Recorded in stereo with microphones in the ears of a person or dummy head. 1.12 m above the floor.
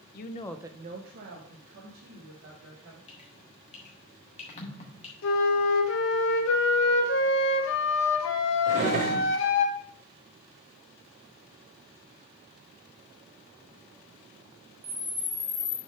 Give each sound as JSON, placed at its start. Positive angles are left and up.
{"t": 0.1, "sound": "a woman speaking", "side_deg": 55, "distance_m": 0.7}
{"t": 3.1, "sound": "dripping", "side_deg": 30, "distance_m": 1.3}
{"t": 5.2, "sound": "a flute", "side_deg": 70, "distance_m": 1.4}
{"t": 8.7, "sound": "a drawer", "side_deg": -40, "distance_m": 1.1}
{"t": 14.8, "sound": "a camera shutter", "side_deg": -55, "distance_m": 1.5}